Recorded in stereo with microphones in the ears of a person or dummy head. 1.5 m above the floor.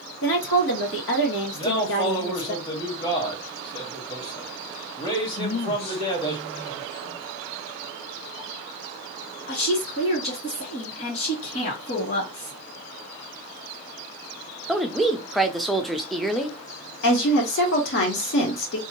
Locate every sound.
0.2 s a woman speaking: 70° left (ahead or behind), 2 m
1.5 s a man speaking: 30° left (ahead or behind), 1.7 m
5.4 s a woman speaking: 60° left (ahead or behind), 1.6 m
9.5 s a woman speaking: 40° left (ahead or behind), 2.5 m
14.7 s a woman speaking: centre (ahead or behind), 0.5 m
17.0 s a woman speaking: 55° left (ahead or behind), 1.1 m